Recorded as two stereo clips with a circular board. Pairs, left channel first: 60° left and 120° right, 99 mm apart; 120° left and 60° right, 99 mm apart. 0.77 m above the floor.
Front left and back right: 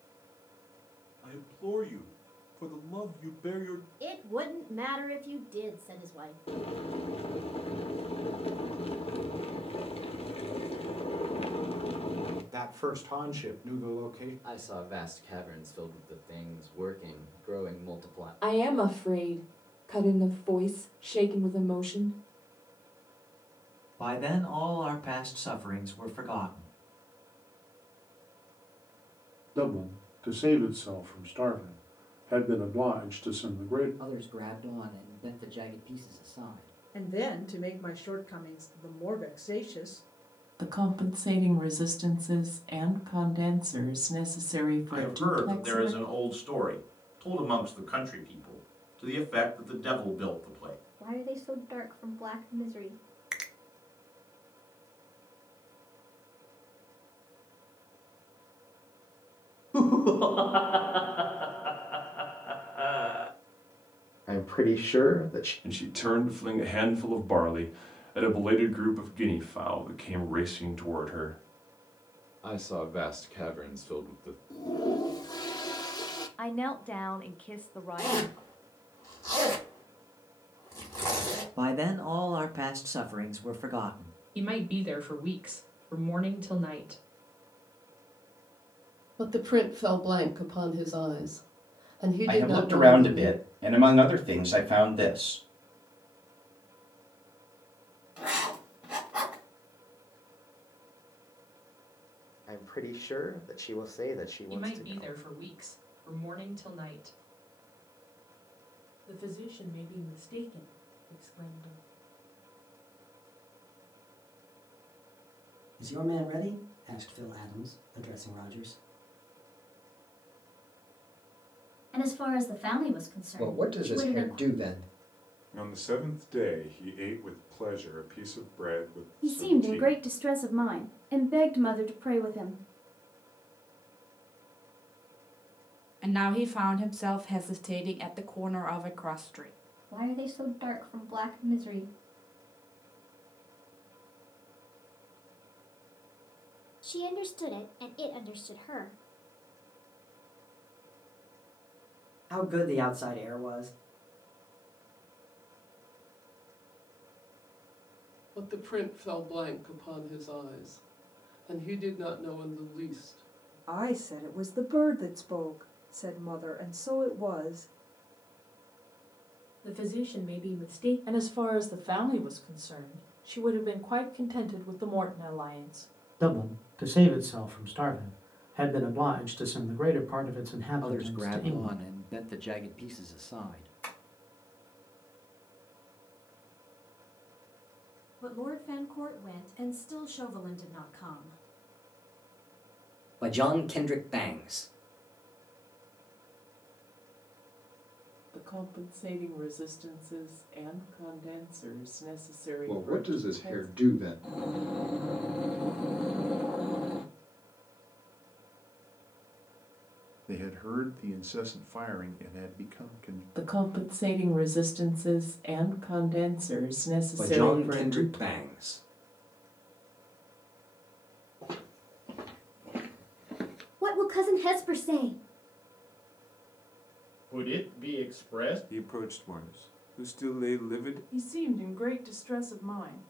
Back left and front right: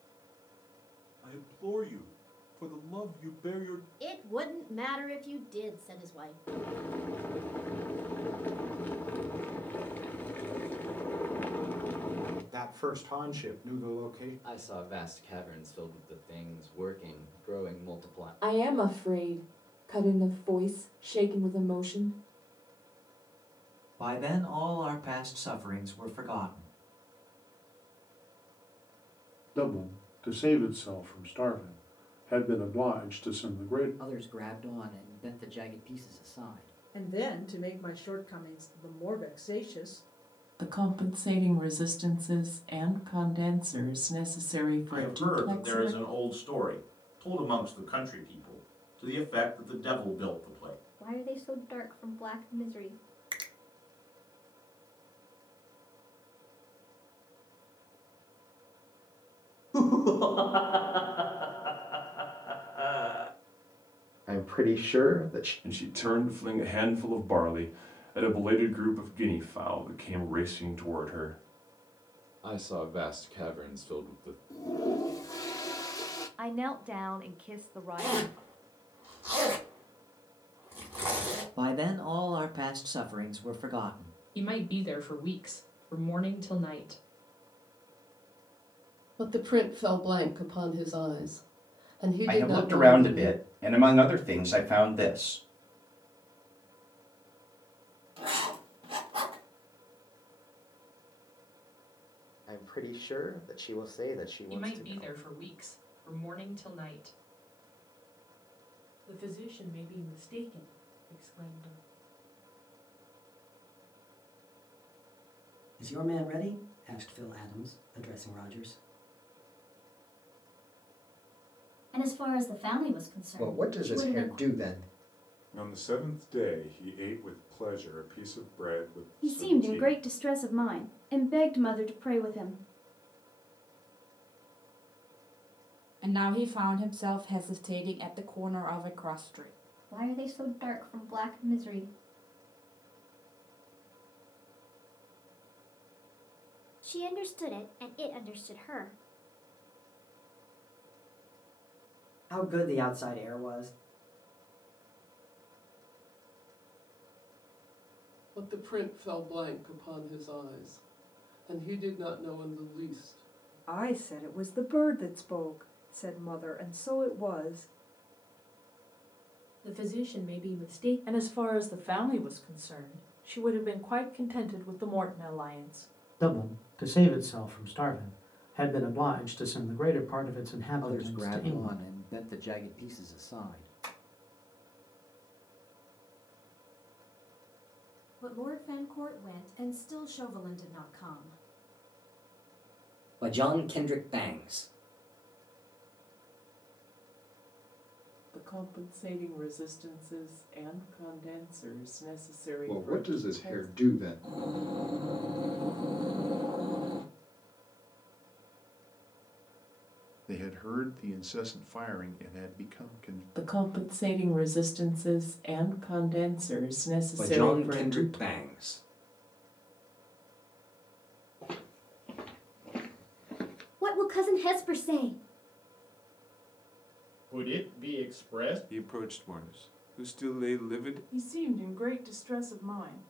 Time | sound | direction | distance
1.2 | a man speaking | 20° right | 1.5 m
4.0 | a woman speaking | 160° right | 0.8 m
6.5 | boiling | 45° left | 0.5 m
12.5 | a man speaking | 85° right | 1.0 m
14.4 | a man speaking | 175° left | 1.8 m
18.4 | a woman speaking | 25° right | 1.9 m
24.0 | a man speaking | 15° right | 2 m
29.6 | a man speaking | straight behind | 1.3 m
34.0 | a man speaking | 150° right | 1.1 m
36.9 | a woman speaking | 100° left | 0.7 m
40.6 | a woman speaking | 85° right | 1.2 m
44.9 | a man speaking | 150° left | 2 m
51.0 | a woman speaking | 175° right | 1.1 m
53.3 | a finger snap | 40° right | 0.5 m
59.7 | laughter | 120° left | 0.9 m
64.3 | a man speaking | 5° left | 0.6 m
65.6 | a man speaking | 35° right | 1.2 m
72.4 | a man speaking | 20° right | 1.7 m
74.5 | a toilet flushing | 85° left | 0.5 m
76.4 | a woman speaking | straight ahead | 0.5 m
78.0 | a zipper | straight ahead | 2 m
81.6 | a man speaking | 75° right | 0.7 m
84.3 | a woman speaking | 165° left | 1.7 m
89.2 | a woman speaking | 85° right | 1.1 m
92.3 | a man speaking | 130° right | 1.1 m
98.2 | writing | 40° right | 1.2 m
102.5 | a man speaking | 100° left | 0.6 m
104.5 | a woman speaking | 170° right | 1.9 m
109.1 | a woman speaking | 5° left | 1.4 m
115.8 | a man speaking | 165° right | 2 m
121.9 | a woman speaking | 40° right | 2 m
123.4 | a man speaking | 115° right | 1.0 m
125.5 | a man speaking | 145° left | 1.5 m
129.2 | a woman speaking | 170° right | 1.0 m
136.0 | a woman speaking | 35° right | 0.7 m
139.9 | a woman speaking | 100° right | 1.2 m
146.8 | a woman speaking | 50° left | 0.6 m
152.3 | a man speaking | 160° left | 1.1 m
158.3 | a woman speaking | 30° right | 1.9 m
163.7 | a woman speaking | 170° right | 0.9 m
169.6 | a woman speaking | 10° right | 1.7 m
171.1 | a woman speaking | 120° right | 1.0 m
176.2 | a man speaking | 175° left | 1.8 m
180.8 | a man speaking | 140° left | 0.6 m
183.8 | tapping | 15° right | 1.4 m
188.2 | a woman speaking | 110° left | 1.2 m
193.2 | a man speaking | 35° right | 1.2 m
198.3 | a woman speaking | straight behind | 1.0 m
202.7 | a man speaking | 165° left | 1.6 m
204.2 | breathing | 40° right | 0.9 m
210.3 | a man speaking | 145° right | 0.6 m
213.3 | a woman speaking | 155° right | 0.9 m
217.2 | a man speaking | 165° right | 1.0 m
221.4 | footsteps | 165° right | 1.3 m
223.8 | a woman speaking | straight behind | 1.5 m
227.3 | a man speaking | 15° right | 1.9 m
228.7 | a man speaking | 40° left | 0.5 m
231.1 | a woman speaking | 5° right | 1.6 m